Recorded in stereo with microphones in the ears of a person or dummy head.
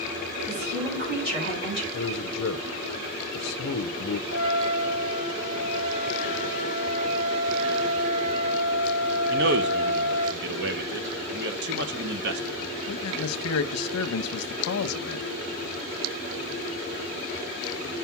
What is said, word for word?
This human creature had entered. There was a jerk. A smooth movement. He knows we can get away with it, and we have too much of an investment. The atmospheric disturbance was the cause of it.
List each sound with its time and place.
0.5 s a woman speaking: 55° right (ahead or behind), 7.5 m
1.9 s a man speaking: 55° left (ahead or behind), 0.6 m
4.3 s a trumpet: 80° right, 4 m
9.3 s a man speaking: 60° right (ahead or behind), 1.2 m
12.9 s a man speaking: 85° left, 0.8 m